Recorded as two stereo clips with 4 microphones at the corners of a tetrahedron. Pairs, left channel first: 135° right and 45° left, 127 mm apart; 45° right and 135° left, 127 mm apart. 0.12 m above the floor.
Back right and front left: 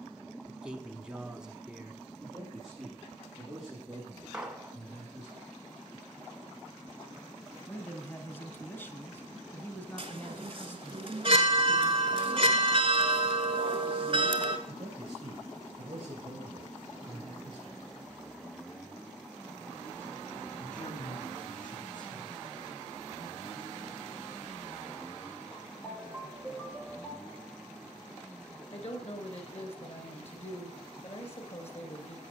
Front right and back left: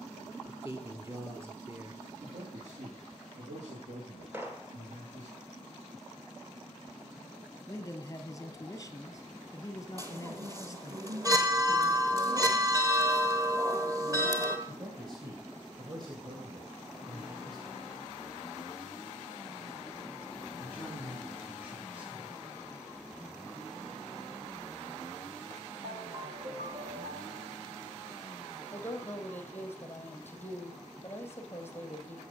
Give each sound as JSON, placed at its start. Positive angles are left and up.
{"t": 0.5, "sound": "a man speaking", "azimuth_deg": 115, "distance_m": 1.1}
{"t": 2.2, "sound": "a man speaking", "azimuth_deg": 135, "distance_m": 4.0}
{"t": 4.3, "sound": "a gunshot", "azimuth_deg": 115, "distance_m": 1.7}
{"t": 7.7, "sound": "a man speaking", "azimuth_deg": -75, "distance_m": 1.3}
{"t": 10.0, "sound": "a chime", "azimuth_deg": 80, "distance_m": 1.4}
{"t": 14.7, "sound": "a man speaking", "azimuth_deg": 90, "distance_m": 3.5}
{"t": 20.6, "sound": "a man speaking", "azimuth_deg": -145, "distance_m": 9.0}
{"t": 25.8, "sound": "a ringtone", "azimuth_deg": 140, "distance_m": 3.5}
{"t": 28.7, "sound": "a woman speaking", "azimuth_deg": -115, "distance_m": 2.5}